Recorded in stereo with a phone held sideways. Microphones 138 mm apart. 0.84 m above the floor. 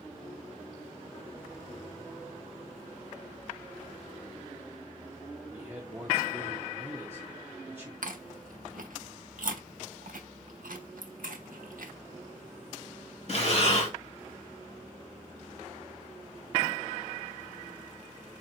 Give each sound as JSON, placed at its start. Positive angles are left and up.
{"t": 5.5, "sound": "a man speaking", "side_deg": -15, "distance_m": 0.8}
{"t": 8.0, "sound": "chewing", "side_deg": -80, "distance_m": 0.6}
{"t": 13.3, "sound": "breathing", "side_deg": 50, "distance_m": 1.3}